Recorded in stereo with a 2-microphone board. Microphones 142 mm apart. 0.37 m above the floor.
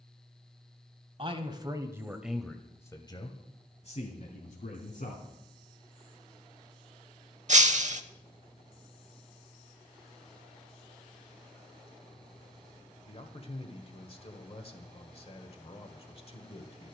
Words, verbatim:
"I am afraid you are angry," said Joe, seeing that he was grave inside. The opportunity to instill a lesson upon the savage marauders was too good to be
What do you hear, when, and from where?
1.2 s a man speaking: 40° right (ahead or behind), 1.7 m; by 5.3 s 70° left (ahead or behind), 3 m
7.5 s breaking glass: 55° right (ahead or behind), 0.7 m
13.1 s a man speaking: 45° left (ahead or behind), 1.5 m